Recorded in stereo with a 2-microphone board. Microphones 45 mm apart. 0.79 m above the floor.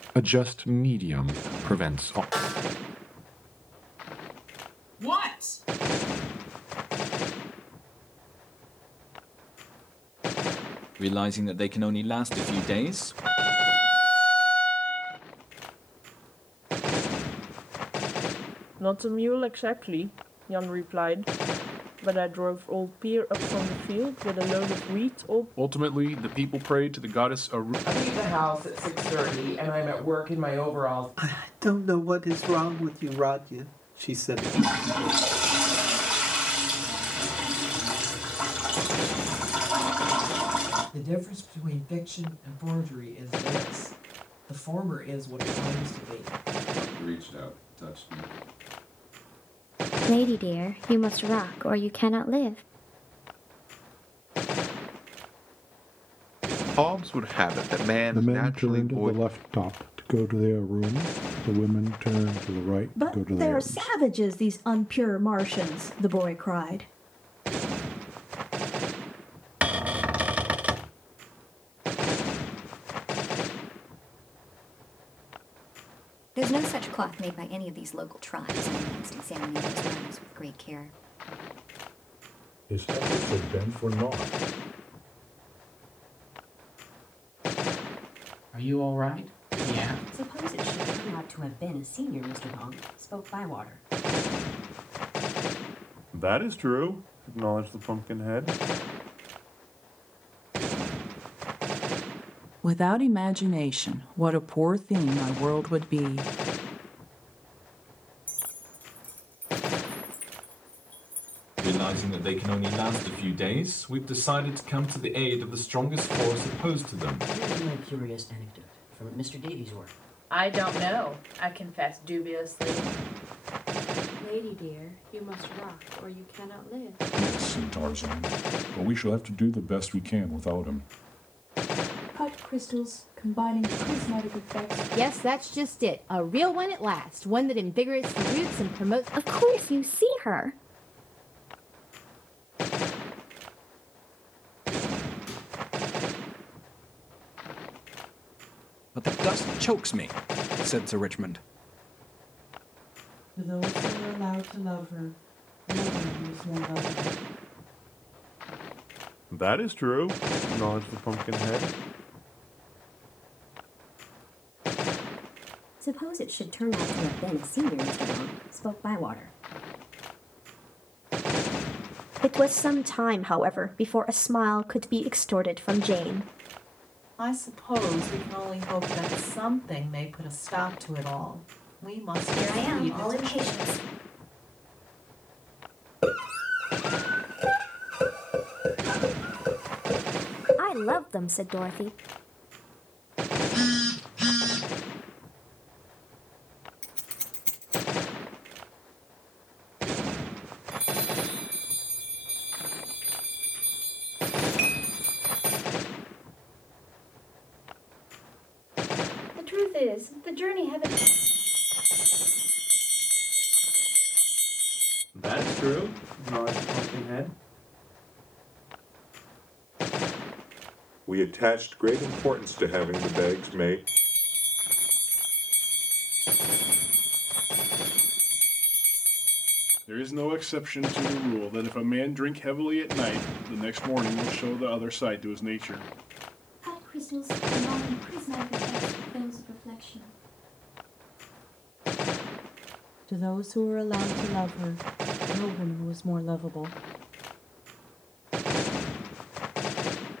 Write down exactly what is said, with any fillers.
A just medium prevents all. What? Realizing that they can only last a few days. Not a mule exactly, Jan replied. But I drove old Pier up from the field with a load of wheat. All Ultimately, the people prayed to the goddess Aru. I leave the house at six thirty, and I'm at work in my overalls. I don't know what is wrong with you, Radya, she said. The difference between fiction and forgery is this. The former is what it claims to be. He reached out, touched me. Lady dear, you must rock, or you cannot live. Hobbes would have it that man the men naturally turned to the left top to go to their room. The women turned to the right but to go to theirs. But they're savages, these unpure Martians, the boy cried. There's no such cloth made by any of these local tribes, and I must examine these rags with great care. His efforts have been for naught. Are you all right? Yeah. Suppose it should turn out to have been a senior, Mister Hong, spoke Bywater. That is true, acknowledged the Pumpkinhead. Without imagination, what a poor thing my world would be. Realizing that they can only last a few days, we've decided to come to the aid of the strongest force opposed to them. Here's my curious anecdote from Mister Davies' work. I don't know, I confess dubiously. Lady dear, you must rock, or you cannot live. Yes, said Tarzan, but we shall have to do the best we can without him. Cut crystals, combining prismatic effects. Yes, that's just it. A real one at last. One that invigorates the roots and promotes... Of course, you see her. But the dust chokes me, said Sir Richmond. For those who are allowed to love her, no one is more lovable. That is true, acknowledged the Pumpkinhead. Suppose it should turn out to have been a senior, Mister Long, spoke Bywater. It was some time, however, before a smile could be extorted from Jane. I suppose we can only hope that something may put a stop to it all. We must... Here I am, all impatience. I love them, said Dorothy. Is the journey haven't... That's true, acknowledged the Pumpkinhead. We attached great importance to having the bags made. There is no exception to the rule that if a man drink heavily at night, the next morning will show the other side to his nature. Cut crystals combine prismatic effects with those of reflection. To those who were allowed to love her, no woman was more lovable.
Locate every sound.
0.1 s a man speaking: 40° right (ahead or behind), 0.7 m
2.3 s a snare drum: 5° right (ahead or behind), 2.0 m
5.0 s a woman speaking: 25° left (ahead or behind), 3.5 m
11.0 s a man speaking: 5° left (ahead or behind), 0.9 m
13.3 s a violin: 30° left (ahead or behind), 0.6 m
18.8 s a woman speaking: 45° right (ahead or behind), 0.7 m
25.6 s a man speaking: 30° right (ahead or behind), 1.0 m
27.9 s a woman speaking: 20° right (ahead or behind), 4 m
31.2 s a man speaking: 70° right (ahead or behind), 1.4 m
34.6 s a toilet flushing: 15° right (ahead or behind), 7 m
40.9 s a woman speaking: centre (ahead or behind), 5 m
47.0 s a man speaking: centre (ahead or behind), 7 m
50.1 s a woman speaking: 40° left (ahead or behind), 0.7 m
56.8 s a man speaking: 25° right (ahead or behind), 0.7 m
58.1 s a man speaking: 10° right (ahead or behind), 0.7 m
63.0 s a woman speaking: 10° left (ahead or behind), 1.0 m
69.6 s a cupboard door: 30° right (ahead or behind), 0.9 m
76.4 s a woman speaking: 5° left (ahead or behind), 1.3 m
82.7 s a man speaking: 70° right (ahead or behind), 2.5 m
88.5 s a man speaking: 25° left (ahead or behind), 4.5 m
90.1 s a woman speaking: 25° left (ahead or behind), 4.5 m
96.1 s a man speaking: 60° right (ahead or behind), 1.2 m
102.6 s a woman speaking: 15° right (ahead or behind), 0.6 m
108.3 s keys jangling: 40° left (ahead or behind), 3 m
111.6 s a man speaking: 35° right (ahead or behind), 4 m
117.3 s a man speaking: 20° right (ahead or behind), 4 m
120.3 s a woman speaking: 30° right (ahead or behind), 3.5 m
124.2 s a woman speaking: 45° left (ahead or behind), 2.5 m
127.2 s a man speaking: 5° left (ahead or behind), 1.3 m
132.2 s a woman speaking: centre (ahead or behind), 2.5 m
135.0 s a woman speaking: 35° right (ahead or behind), 0.5 m
139.2 s a woman speaking: 35° right (ahead or behind), 0.5 m
145.3 s a microwave: 5° left (ahead or behind), 8 m
148.9 s a man speaking: 10° left (ahead or behind), 0.6 m
153.4 s a woman speaking: 5° left (ahead or behind), 6 m
159.3 s a man speaking: 40° left (ahead or behind), 0.8 m
165.8 s a woman speaking: 50° left (ahead or behind), 1.4 m
172.2 s a woman speaking: 25° right (ahead or behind), 0.9 m
177.2 s a woman speaking: centre (ahead or behind), 4 m
182.4 s a woman speaking: 10° left (ahead or behind), 9 m
186.0 s a scream: centre (ahead or behind), 5.5 m
190.6 s a woman speaking: 40° left (ahead or behind), 0.6 m
193.5 s a phone buzzing: 5° left (ahead or behind), 6 m
196.8 s scissors: 20° left (ahead or behind), 3.5 m
200.7 s a bell: 5° right (ahead or behind), 9 m
204.6 s dishes clattering: 5° right (ahead or behind), 7.5 m
209.4 s a woman speaking: 30° right (ahead or behind), 4 m
211.0 s a bell: 10° left (ahead or behind), 0.6 m
215.1 s a man speaking: 5° right (ahead or behind), 8 m
221.1 s a man speaking: 70° right (ahead or behind), 2 m
223.9 s a bell: 55° left (ahead or behind), 2.5 m
229.9 s a man speaking: 10° right (ahead or behind), 1.5 m
236.6 s a woman speaking: 10° right (ahead or behind), 5.5 m
243.1 s a woman speaking: 25° left (ahead or behind), 0.8 m